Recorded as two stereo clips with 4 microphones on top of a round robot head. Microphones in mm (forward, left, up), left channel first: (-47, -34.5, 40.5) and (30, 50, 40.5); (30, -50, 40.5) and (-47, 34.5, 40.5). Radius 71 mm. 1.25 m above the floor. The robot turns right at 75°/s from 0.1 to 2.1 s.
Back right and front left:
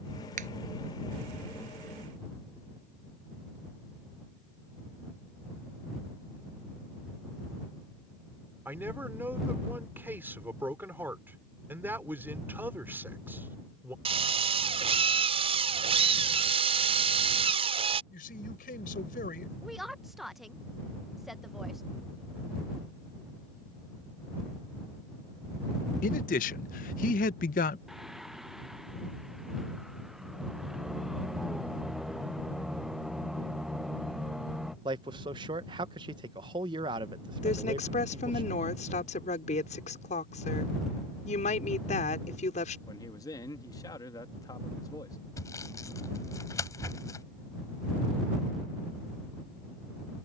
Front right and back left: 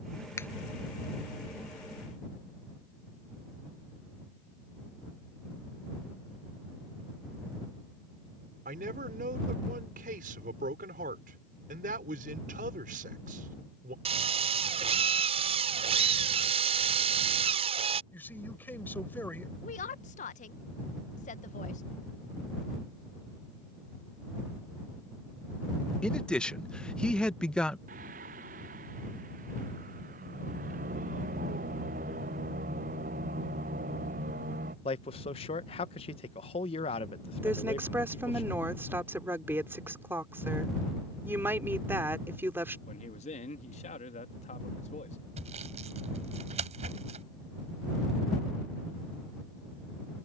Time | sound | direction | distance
0.4 | a finger snap | 20° left | ?
8.7 | a man speaking | 120° left | ?
14.1 | a drill | 90° left | ?
18.1 | a man speaking | 125° right | ?
19.6 | a woman speaking | 40° right | ?
26.0 | a man speaking | 130° right | ?
27.9 | singing | 135° left | ?
34.9 | a man speaking | 5° right | ?
37.4 | a woman speaking | 155° right | ?
42.9 | a man speaking | 70° right | ?
45.4 | sawing | 165° left | ?